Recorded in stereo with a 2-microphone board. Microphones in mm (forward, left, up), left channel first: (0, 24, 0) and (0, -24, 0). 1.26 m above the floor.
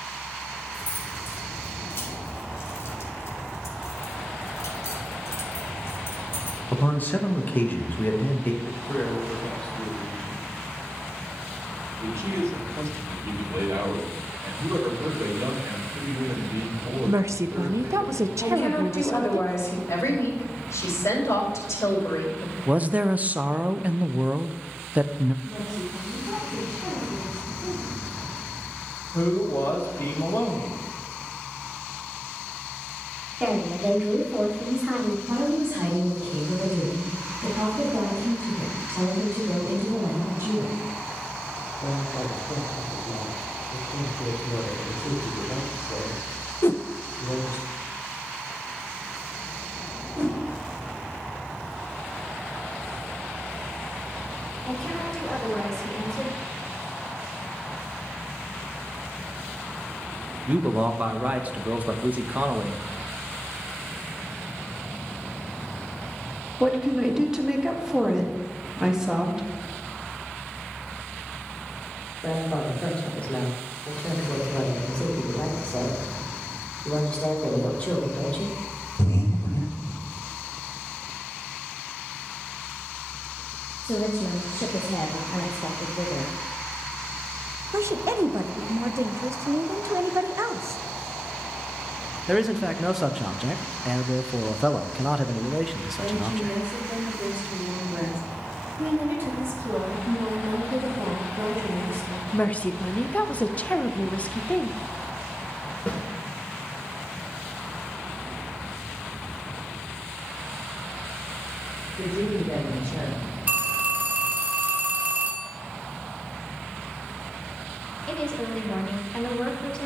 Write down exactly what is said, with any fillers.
Upon several occasions, we have had David prayer over us through. The key is a custom being laid out, and whoever heard a young and pretty woman being born. Mercy, Bunny, that was a terrible disaster. Otherwise, every week she's sent off to Tilbury. Was there a sorrow in the world that? N- Who was P. Maloney? Daniel then drew forth from his hiding. While he was hiding in the cave of Adullam, the prophet God came to him, telling him to go into the land of Judah. I cannot do otherwise, he answered. You belong by rights to girls like Lucy Connolly. What can I do to make up for it? I sobbed. Grandfather French up his mouth. I turned towards Mother and see if he would like to say, you understand that we want children, don't you? Sir Richmond shook his head with unexpected vigor. Why should anybody be more dangerous to me than to anybody else? There is in fact no such object, and therefore Othello cannot have any relation to such an object. Mercy, Bunny, that was a terribly risky thing. The duty then returned. It is early morning, and the work which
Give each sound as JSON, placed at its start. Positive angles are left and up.
{"t": 0.7, "sound": "keys jangling", "side_deg": 45, "distance_m": 4.0}
{"t": 6.7, "sound": "a man speaking", "side_deg": 40, "distance_m": 1.2}
{"t": 8.6, "sound": "a man speaking", "side_deg": 20, "distance_m": 4.0}
{"t": 12.0, "sound": "a man speaking", "side_deg": -75, "distance_m": 2.5}
{"t": 17.1, "sound": "a woman speaking", "side_deg": -85, "distance_m": 0.6}
{"t": 18.4, "sound": "a woman speaking", "side_deg": 85, "distance_m": 3.0}
{"t": 19.9, "sound": "a woman speaking", "side_deg": 85, "distance_m": 4.5}
{"t": 22.7, "sound": "a woman speaking", "side_deg": -30, "distance_m": 0.5}
{"t": 25.4, "sound": "a woman speaking", "side_deg": -15, "distance_m": 4.5}
{"t": 29.1, "sound": "a man speaking", "side_deg": 60, "distance_m": 3.0}
{"t": 33.4, "sound": "a woman speaking", "side_deg": -20, "distance_m": 2.5}
{"t": 35.3, "sound": "a woman speaking", "side_deg": -65, "distance_m": 4.5}
{"t": 41.8, "sound": "a woman speaking", "side_deg": 85, "distance_m": 2.5}
{"t": 46.6, "sound": "a whoosh", "side_deg": 50, "distance_m": 0.6}
{"t": 50.1, "sound": "a whoosh", "side_deg": -35, "distance_m": 4.0}
{"t": 54.6, "sound": "a woman speaking", "side_deg": 10, "distance_m": 4.5}
{"t": 60.5, "sound": "a man speaking", "side_deg": -30, "distance_m": 1.0}
{"t": 66.6, "sound": "a woman speaking", "side_deg": -15, "distance_m": 1.9}
{"t": 72.2, "sound": "a woman speaking", "side_deg": 25, "distance_m": 3.5}
{"t": 79.0, "sound": "breathing", "side_deg": 75, "distance_m": 5.0}
{"t": 83.8, "sound": "a woman speaking", "side_deg": 65, "distance_m": 1.3}
{"t": 87.7, "sound": "a woman speaking", "side_deg": -70, "distance_m": 0.7}
{"t": 92.3, "sound": "a man speaking", "side_deg": -5, "distance_m": 0.6}
{"t": 96.0, "sound": "a woman speaking", "side_deg": -25, "distance_m": 2.5}
{"t": 98.7, "sound": "a woman speaking", "side_deg": -50, "distance_m": 2.5}
{"t": 102.3, "sound": "a woman speaking", "side_deg": 30, "distance_m": 0.7}
{"t": 105.9, "sound": "a snare drum", "side_deg": 30, "distance_m": 2.0}
{"t": 112.0, "sound": "a woman speaking", "side_deg": -35, "distance_m": 4.0}
{"t": 113.5, "sound": "a phone ringing", "side_deg": -35, "distance_m": 1.9}
{"t": 118.1, "sound": "a woman speaking", "side_deg": 20, "distance_m": 1.5}